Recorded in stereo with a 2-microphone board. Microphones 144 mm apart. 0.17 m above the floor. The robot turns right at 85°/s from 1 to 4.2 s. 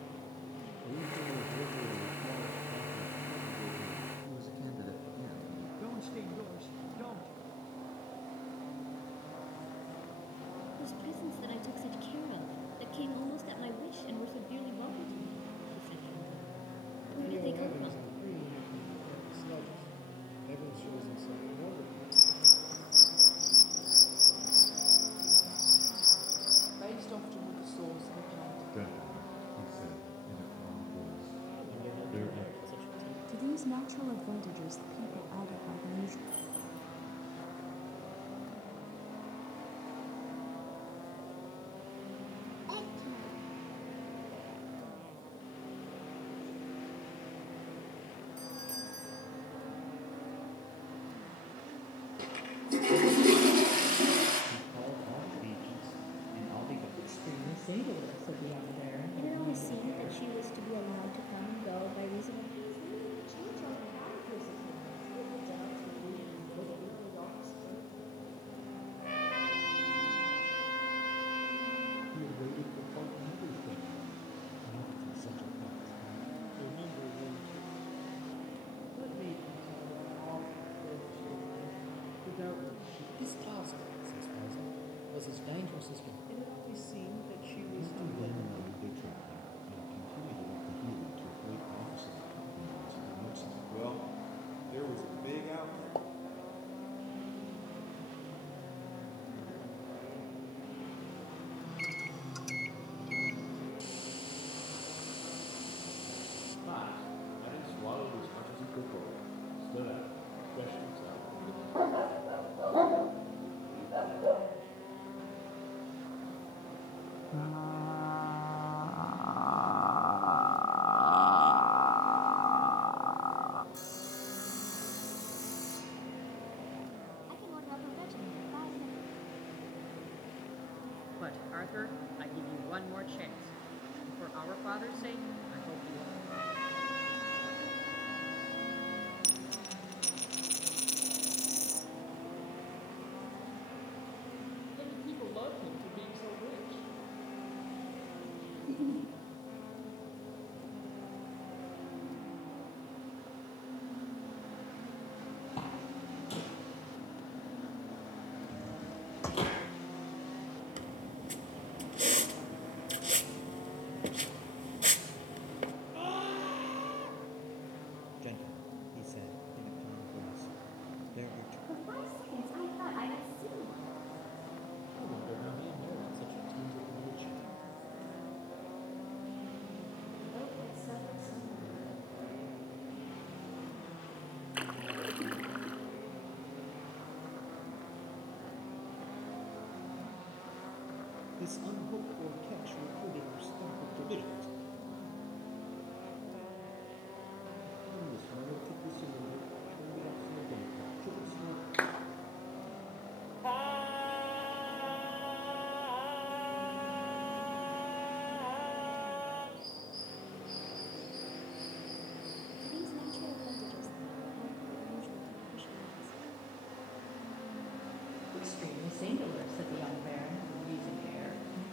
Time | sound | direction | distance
0.8 | a man speaking | 110° left | 3 m
4.2 | a man speaking | 25° right (ahead or behind) | 2 m
5.8 | a man speaking | 5° right (ahead or behind) | 1.7 m
10.8 | a woman speaking | 55° left (ahead or behind) | 2.0 m
17.3 | a man speaking | 65° left (ahead or behind) | 3.5 m
22.1 | a bird | 65° left (ahead or behind) | 0.7 m
26.8 | a woman speaking | 5° right (ahead or behind) | 5 m
28.7 | a man speaking | 5° left (ahead or behind) | 3.5 m
31.5 | a man speaking | 50° right (ahead or behind) | 4.5 m
33.3 | a woman speaking | 20° right (ahead or behind) | 1.2 m
36.3 | keys jangling | 10° right (ahead or behind) | 0.9 m
42.7 | a child speaking | 25° right (ahead or behind) | 1.0 m
48.4 | a doorbell | 60° right (ahead or behind) | 4 m
52.2 | a toilet flushing | 75° right (ahead or behind) | 6.5 m
54.5 | a man speaking | 65° right (ahead or behind) | 3.5 m
57.0 | a woman speaking | 25° left (ahead or behind) | 4 m
59.2 | a woman speaking | 50° left (ahead or behind) | 3 m
62.5 | a woman speaking | 45° left (ahead or behind) | 6.5 m
69.0 | a trumpet | 65° left (ahead or behind) | 6.5 m
72.1 | a man speaking | 55° left (ahead or behind) | 4.5 m
76.6 | a man speaking | 45° left (ahead or behind) | 1.9 m
79.0 | a woman speaking | 10° right (ahead or behind) | 4 m
83.2 | a man speaking | 40° right (ahead or behind) | 3.5 m
86.3 | a woman speaking | 70° left (ahead or behind) | 3.5 m
87.7 | a man speaking | 55° right (ahead or behind) | 4.5 m
93.7 | a man speaking | 20° left (ahead or behind) | 5 m
96.0 | a pop | 75° left (ahead or behind) | 1.1 m
101.7 | a microwave | centre (ahead or behind) | 0.9 m
103.8 | a hiss | 40° left (ahead or behind) | 1.5 m
106.7 | a man speaking | 40° left (ahead or behind) | 5.5 m
111.8 | a dog barking | 30° right (ahead or behind) | 4 m
117.3 | frying | 35° left (ahead or behind) | 0.6 m
123.7 | sawing | 25° left (ahead or behind) | 2.5 m
127.3 | a woman speaking | 30° right (ahead or behind) | 1.4 m
131.2 | a woman speaking | 10° right (ahead or behind) | 2.5 m
136.2 | a trumpet | 15° left (ahead or behind) | 7.5 m
139.2 | a dropped coin | 45° left (ahead or behind) | 0.6 m
144.8 | a woman speaking | 40° left (ahead or behind) | 5.5 m
148.6 | a giggle | 85° right | 4 m
155.6 | a door slam | 45° left (ahead or behind) | 5 m
158.5 | a drawer | 20° left (ahead or behind) | 4 m
160.8 | a squeak | 60° right (ahead or behind) | 1.1 m
165.9 | a scream | 50° right (ahead or behind) | 4 m
168.2 | a man speaking | 50° right (ahead or behind) | 3 m
171.7 | a woman speaking | 10° right (ahead or behind) | 8 m
175.0 | a man speaking | 35° left (ahead or behind) | 5.5 m
180.2 | a woman speaking | 15° left (ahead or behind) | 8.5 m
184.5 | a splash | 10° right (ahead or behind) | 1.4 m
191.4 | a man speaking | 50° right (ahead or behind) | 4.5 m
197.7 | a man speaking | 60° right (ahead or behind) | 3.5 m
201.7 | a clap | 10° left (ahead or behind) | 1.8 m
203.4 | singing | 15° left (ahead or behind) | 3 m
209.6 | a bird | 25° right (ahead or behind) | 8.5 m
212.6 | a woman speaking | 45° right (ahead or behind) | 4 m
218.3 | a woman speaking | 5° right (ahead or behind) | 9.5 m